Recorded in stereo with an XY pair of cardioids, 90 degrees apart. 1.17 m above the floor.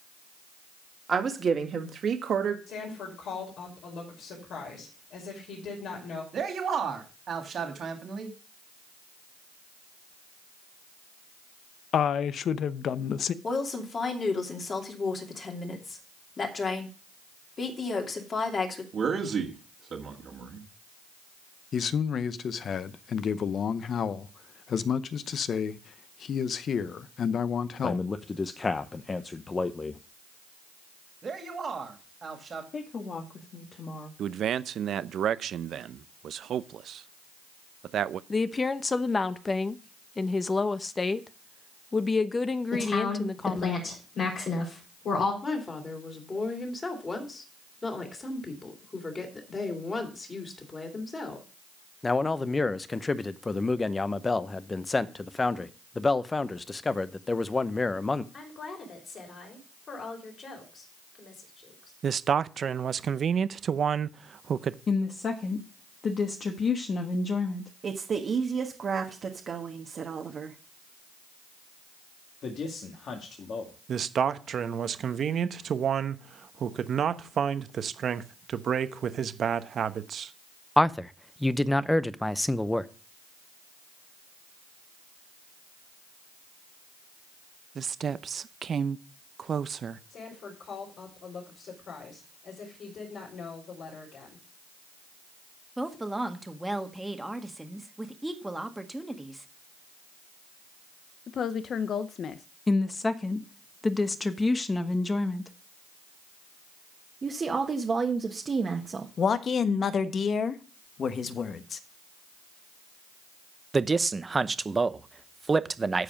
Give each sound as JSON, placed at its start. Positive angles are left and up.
{"t": 1.1, "sound": "a woman speaking", "azimuth_deg": -45, "distance_m": 2.0}
{"t": 2.7, "sound": "a woman speaking", "azimuth_deg": 70, "distance_m": 5.0}
{"t": 6.3, "sound": "a man speaking", "azimuth_deg": -60, "distance_m": 2.5}
{"t": 11.9, "sound": "a woman speaking", "azimuth_deg": 65, "distance_m": 0.7}
{"t": 13.4, "sound": "a woman speaking", "azimuth_deg": 45, "distance_m": 3.0}
{"t": 18.9, "sound": "a man speaking", "azimuth_deg": -60, "distance_m": 2.0}
{"t": 21.7, "sound": "a man speaking", "azimuth_deg": 60, "distance_m": 0.8}
{"t": 27.8, "sound": "a man speaking", "azimuth_deg": 30, "distance_m": 0.7}
{"t": 31.2, "sound": "a man speaking", "azimuth_deg": -45, "distance_m": 2.5}
{"t": 32.7, "sound": "a woman speaking", "azimuth_deg": 50, "distance_m": 2.0}
{"t": 34.2, "sound": "a man speaking", "azimuth_deg": -70, "distance_m": 0.6}
{"t": 38.3, "sound": "a woman speaking", "azimuth_deg": 30, "distance_m": 0.8}
{"t": 42.7, "sound": "a woman speaking", "azimuth_deg": 60, "distance_m": 4.5}
{"t": 45.4, "sound": "a woman speaking", "azimuth_deg": 30, "distance_m": 3.0}
{"t": 52.0, "sound": "a man speaking", "azimuth_deg": 25, "distance_m": 0.8}
{"t": 58.3, "sound": "a woman speaking", "azimuth_deg": 50, "distance_m": 5.0}
{"t": 62.0, "sound": "a man speaking", "azimuth_deg": -55, "distance_m": 0.7}
{"t": 64.9, "sound": "a woman speaking", "azimuth_deg": 50, "distance_m": 1.3}
{"t": 67.8, "sound": "a woman speaking", "azimuth_deg": -50, "distance_m": 1.3}
{"t": 72.4, "sound": "a man speaking", "azimuth_deg": 60, "distance_m": 2.0}
{"t": 73.9, "sound": "a man speaking", "azimuth_deg": -60, "distance_m": 1.0}
{"t": 80.8, "sound": "a man speaking", "azimuth_deg": 10, "distance_m": 0.7}
{"t": 87.8, "sound": "a woman speaking", "azimuth_deg": -50, "distance_m": 0.7}
{"t": 90.1, "sound": "a woman speaking", "azimuth_deg": 65, "distance_m": 5.0}
{"t": 95.8, "sound": "a woman speaking", "azimuth_deg": -10, "distance_m": 1.6}
{"t": 101.3, "sound": "a woman speaking", "azimuth_deg": 55, "distance_m": 0.6}
{"t": 102.7, "sound": "a woman speaking", "azimuth_deg": 25, "distance_m": 1.1}
{"t": 107.2, "sound": "a woman speaking", "azimuth_deg": -40, "distance_m": 1.4}
{"t": 109.2, "sound": "a man speaking", "azimuth_deg": 50, "distance_m": 1.1}
{"t": 113.7, "sound": "a man speaking", "azimuth_deg": -30, "distance_m": 0.8}